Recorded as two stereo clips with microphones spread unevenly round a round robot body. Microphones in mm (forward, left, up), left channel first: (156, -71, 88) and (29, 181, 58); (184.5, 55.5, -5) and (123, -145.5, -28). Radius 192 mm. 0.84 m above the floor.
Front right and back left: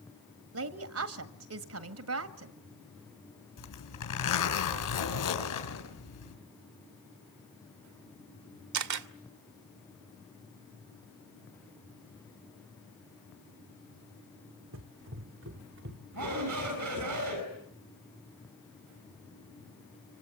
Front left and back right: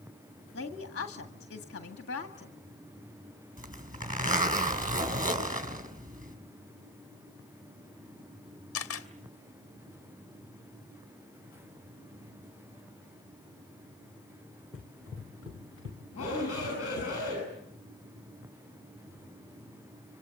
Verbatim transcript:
Lady Ushant is coming to Bragton.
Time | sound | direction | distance
0.5 | a woman speaking | 130° left | 1.7 m
3.6 | a zipper | 55° right | 5 m
8.7 | a camera shutter | 125° left | 0.9 m
14.7 | running footsteps | 165° left | 2.5 m
16.1 | a shout | 150° left | 7.5 m